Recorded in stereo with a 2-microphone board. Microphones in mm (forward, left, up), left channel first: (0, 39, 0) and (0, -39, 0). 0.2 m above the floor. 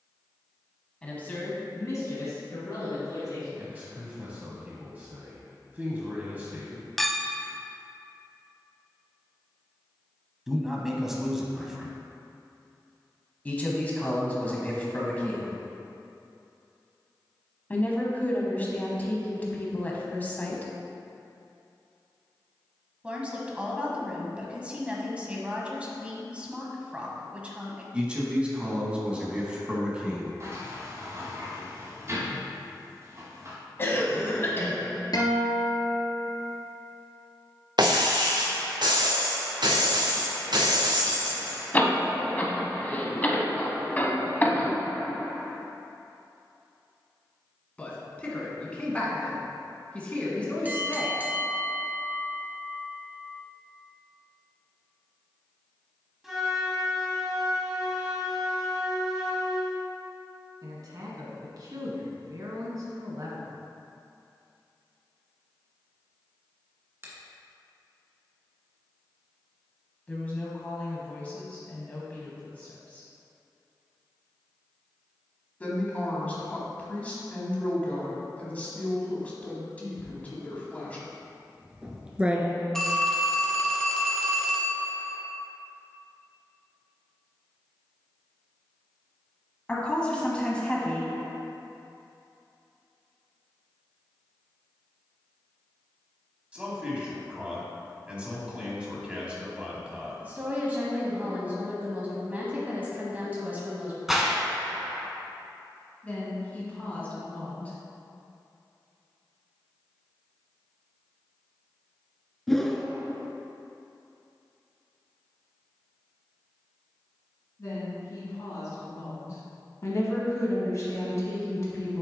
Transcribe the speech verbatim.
An absurd, mischievous, irrelevant flirtation. Expense has some people say. Things were in a state of... Do not make us lose it, my friend. Each of these columns was a gift from a king. I never could understand taking to people at first sight. Florence looked all about the room, but could see nothing save Roger's clean smock frock, which hung... Each of these columns was a gift from a king. But, Pickering, you came back again. He's here. He's going to stay. An attack of peculiar virulence and malevolence. There was no calling of voices and no beat of footsteps. Then the arms caught priest and drill god, and the steel hooks dug deep into their flesh. Writing. Our calls are sometimes heavy. Some featured croc, and some claims were captured upon cod. The story of Gently in Holland is one of the most romantic that has come down to us from those... Then he paused and moaned. Then he paused and moaned. I never could understand taking to people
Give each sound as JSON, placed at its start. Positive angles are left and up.
{"t": 1.0, "sound": "a man speaking", "side_deg": 15, "distance_m": 1.4}
{"t": 3.6, "sound": "a man speaking", "side_deg": -20, "distance_m": 1.1}
{"t": 7.0, "sound": "a clink", "side_deg": 0, "distance_m": 0.5}
{"t": 10.5, "sound": "a man speaking", "side_deg": -5, "distance_m": 1.1}
{"t": 13.4, "sound": "a man speaking", "side_deg": 20, "distance_m": 1.3}
{"t": 17.7, "sound": "a woman speaking", "side_deg": 25, "distance_m": 1.1}
{"t": 23.0, "sound": "a woman speaking", "side_deg": -15, "distance_m": 1.1}
{"t": 27.9, "sound": "a man speaking", "side_deg": -15, "distance_m": 1.5}
{"t": 30.4, "sound": "a sliding door", "side_deg": -45, "distance_m": 2.0}
{"t": 33.8, "sound": "a cough", "side_deg": 30, "distance_m": 1.1}
{"t": 35.1, "sound": "a guitar", "side_deg": 60, "distance_m": 1.8}
{"t": 37.8, "sound": "breaking glass", "side_deg": -70, "distance_m": 2.0}
{"t": 41.7, "sound": "a door slam", "side_deg": 25, "distance_m": 1.0}
{"t": 47.8, "sound": "a man speaking", "side_deg": 20, "distance_m": 1.7}
{"t": 50.6, "sound": "a bell", "side_deg": -25, "distance_m": 0.6}
{"t": 56.2, "sound": "a flute", "side_deg": -5, "distance_m": 1.6}
{"t": 60.6, "sound": "a man speaking", "side_deg": -55, "distance_m": 1.7}
{"t": 67.0, "sound": "a finger snap", "side_deg": -35, "distance_m": 1.8}
{"t": 70.1, "sound": "a woman speaking", "side_deg": 20, "distance_m": 1.2}
{"t": 75.6, "sound": "a woman speaking", "side_deg": 20, "distance_m": 1.7}
{"t": 80.0, "sound": "writing", "side_deg": -15, "distance_m": 1.0}
{"t": 82.8, "sound": "a phone ringing", "side_deg": 5, "distance_m": 1.0}
{"t": 89.7, "sound": "a woman speaking", "side_deg": 15, "distance_m": 1.6}
{"t": 96.5, "sound": "a man speaking", "side_deg": -15, "distance_m": 1.7}
{"t": 100.2, "sound": "a woman speaking", "side_deg": -25, "distance_m": 1.1}
{"t": 104.1, "sound": "a gunshot", "side_deg": -5, "distance_m": 1.4}
{"t": 106.0, "sound": "a woman speaking", "side_deg": 20, "distance_m": 2.0}
{"t": 112.5, "sound": "a whoosh", "side_deg": 5, "distance_m": 0.5}
{"t": 117.6, "sound": "a woman speaking", "side_deg": 45, "distance_m": 2.0}
{"t": 119.8, "sound": "a woman speaking", "side_deg": 45, "distance_m": 1.3}